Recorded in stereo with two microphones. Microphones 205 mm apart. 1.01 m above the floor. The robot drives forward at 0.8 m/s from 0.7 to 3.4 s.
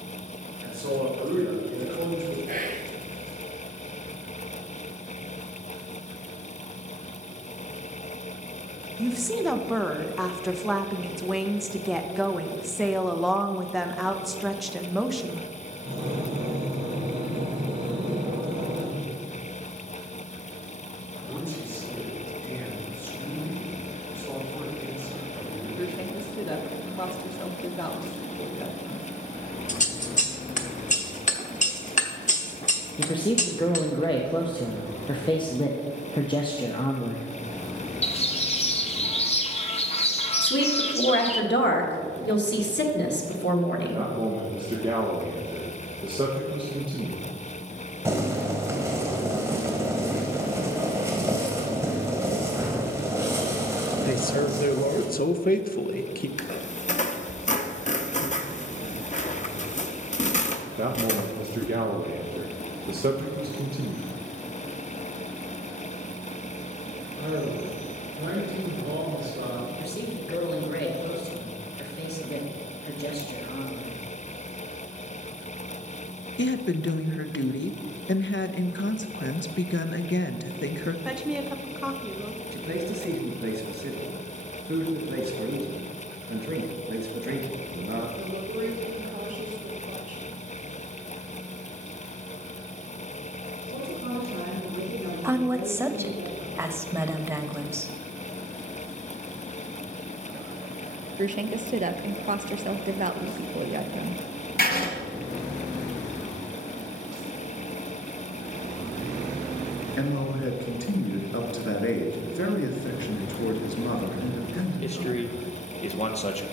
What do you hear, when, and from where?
0.6 s a man speaking: 85° right, 3 m; by 2.4 s 65° right (ahead or behind), 3.5 m
2.5 s whispering: 45° right (ahead or behind), 0.6 m; by 3.0 s 35° right (ahead or behind), 0.7 m
9.0 s a woman speaking: centre (ahead or behind), 0.8 m
15.8 s breathing: 30° right (ahead or behind), 3 m
21.3 s a man speaking: 10° left (ahead or behind), 3 m
25.8 s a woman speaking: 25° left (ahead or behind), 0.8 m
29.7 s scissors: 35° left (ahead or behind), 0.9 m
33.0 s a man speaking: 25° left (ahead or behind), 0.8 m
38.0 s a bird: 30° left (ahead or behind), 0.7 m
40.4 s a woman speaking: 60° left (ahead or behind), 1.6 m
43.8 s a man speaking: 25° right (ahead or behind), 1.3 m
48.0 s boiling: 15° right (ahead or behind), 1.6 m
54.1 s a man speaking: 45° left (ahead or behind), 0.6 m
56.4 s a squeak: 35° left (ahead or behind), 0.6 m
60.7 s a man speaking: 50° right (ahead or behind), 0.7 m
67.2 s a man speaking: 65° right (ahead or behind), 3.5 m
69.7 s a man speaking: 55° left (ahead or behind), 2 m
76.4 s a woman speaking: 65° left (ahead or behind), 0.6 m
81.0 s a woman speaking: 5° right (ahead or behind), 0.6 m
82.5 s a man speaking: 55° right (ahead or behind), 1.3 m
88.2 s a woman speaking: 40° right (ahead or behind), 1.8 m
93.7 s a woman speaking: 70° left (ahead or behind), 4 m
95.2 s a woman speaking: 15° right (ahead or behind), 0.8 m
101.2 s a woman speaking: 40° right (ahead or behind), 0.5 m
104.6 s writing: 50° left (ahead or behind), 1.4 m
110.0 s a man speaking: 70° left (ahead or behind), 1.2 m
114.8 s a man speaking: 35° left (ahead or behind), 0.7 m